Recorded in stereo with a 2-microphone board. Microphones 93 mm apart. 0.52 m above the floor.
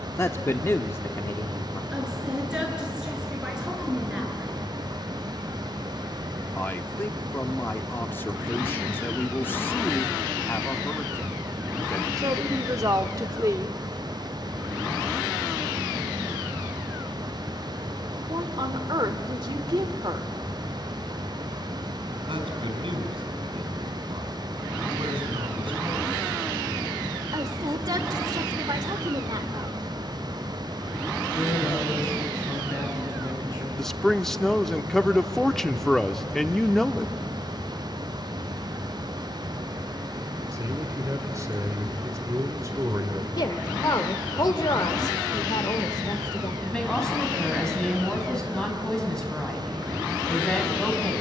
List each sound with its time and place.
0.2 s a man speaking: 30° left (ahead or behind), 0.8 m
1.9 s a woman speaking: 10° right (ahead or behind), 7 m
6.5 s a man speaking: 25° left (ahead or behind), 0.9 m
12.2 s a woman speaking: 45° right (ahead or behind), 1.0 m
18.3 s a woman speaking: 60° right (ahead or behind), 1.3 m
22.3 s a man speaking: 75° right (ahead or behind), 5.5 m
27.3 s a woman speaking: 55° right (ahead or behind), 1.7 m
31.4 s a man speaking: 30° left (ahead or behind), 7.5 m
33.8 s a man speaking: 5° left (ahead or behind), 0.8 m
40.5 s a man speaking: 40° right (ahead or behind), 1.8 m
43.4 s a woman speaking: 55° left (ahead or behind), 1.8 m
46.6 s a woman speaking: 10° left (ahead or behind), 4.5 m